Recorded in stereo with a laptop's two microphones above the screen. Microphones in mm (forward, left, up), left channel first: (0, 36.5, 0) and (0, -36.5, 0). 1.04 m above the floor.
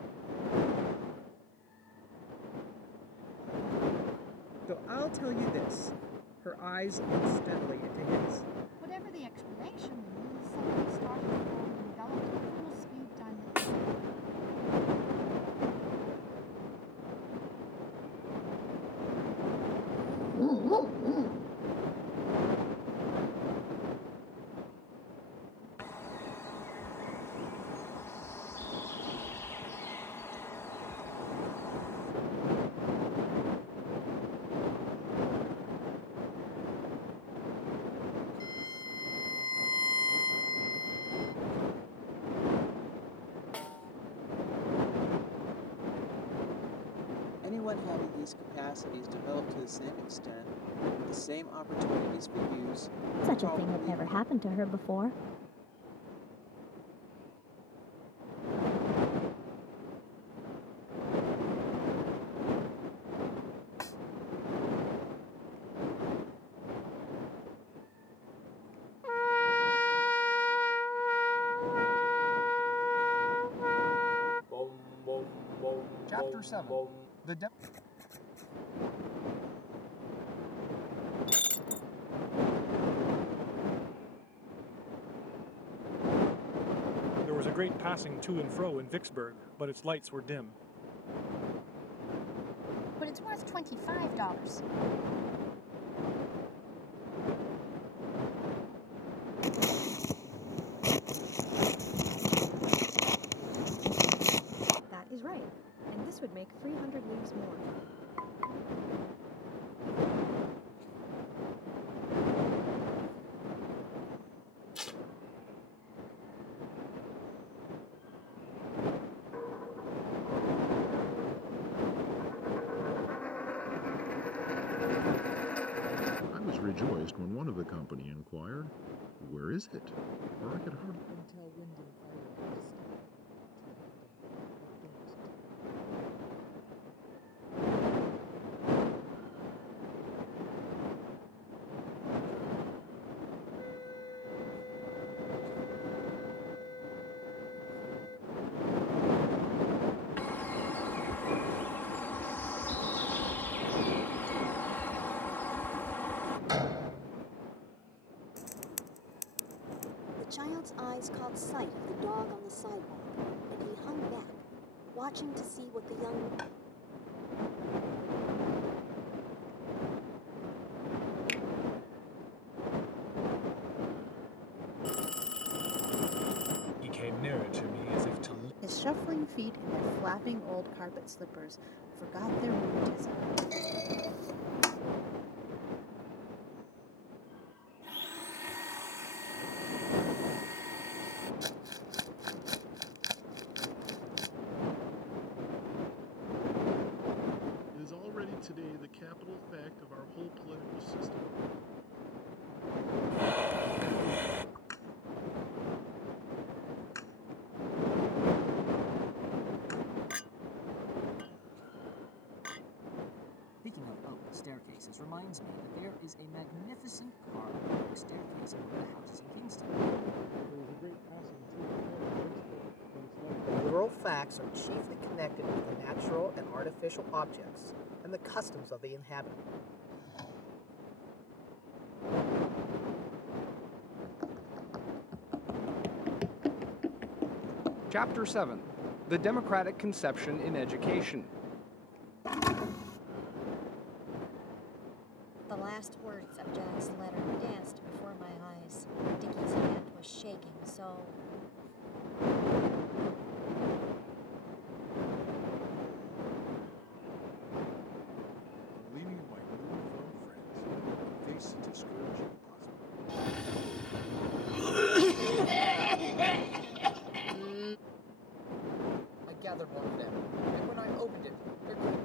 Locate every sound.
4.7 s a woman speaking: 35° left (ahead or behind)
8.8 s a woman speaking: 5° right (ahead or behind)
13.6 s a snare drum: 30° right (ahead or behind)
19.9 s a dog barking: 85° left
25.8 s a bird: 40° left (ahead or behind)
38.4 s a violin: 85° left
43.5 s a snare drum: 20° left (ahead or behind)
47.4 s a woman speaking: 75° left (ahead or behind)
53.2 s a woman speaking: 60° left (ahead or behind)
63.8 s a snare drum: 55° left (ahead or behind)
69.0 s a trumpet: 25° left (ahead or behind)
74.5 s singing: 55° left (ahead or behind)
76.1 s a man speaking: 85° left
77.6 s a zipper: 50° left (ahead or behind)
81.3 s breaking glass: 20° left (ahead or behind)
87.3 s a man speaking: 35° right (ahead or behind)
93.0 s a woman speaking: 50° left (ahead or behind)
99.4 s scissors: 50° left (ahead or behind)
104.9 s a woman speaking: 70° right (ahead or behind)
108.2 s frying: 50° right (ahead or behind)
114.8 s tape being pulled: 10° right (ahead or behind)
119.3 s a dropped coin: 20° left (ahead or behind)
126.3 s a man speaking: 10° right (ahead or behind)
131.1 s a woman speaking: 90° left
143.6 s a flute: 85° left
150.2 s a bird: 30° left (ahead or behind)
156.5 s a door slam: 75° right (ahead or behind)
158.4 s a crack: 5° right (ahead or behind)
160.2 s a woman speaking: 75° right (ahead or behind)
166.4 s tapping: 10° left (ahead or behind)
171.3 s a finger snap: 25° left (ahead or behind)
174.8 s a phone ringing: 10° left (ahead or behind)
176.8 s a man speaking: 10° left (ahead or behind)
178.6 s a woman speaking: 55° right (ahead or behind)
183.4 s a clunk: 60° left (ahead or behind)
187.8 s a blender: 45° right (ahead or behind)
191.4 s crumpling: 75° right (ahead or behind)
197.7 s a man speaking: 10° right (ahead or behind)
203.1 s breathing: 30° right (ahead or behind)
204.6 s a crack: 50° left (ahead or behind)
210.1 s a clink: 20° right (ahead or behind)
213.6 s a man speaking: 45° left (ahead or behind)
220.5 s a man speaking: 75° left (ahead or behind)
223.5 s a man speaking: 40° left (ahead or behind)
229.9 s a drawer: 85° left
234.0 s running footsteps: 65° right (ahead or behind); by 237.8 s 55° left (ahead or behind)
237.9 s a man speaking: 10° right (ahead or behind)
242.2 s a thud: 60° left (ahead or behind)
245.5 s a woman speaking: 10° left (ahead or behind)
258.7 s a man speaking: 50° left (ahead or behind)
263.1 s a cough: 10° left (ahead or behind)
269.3 s a man speaking: 65° right (ahead or behind)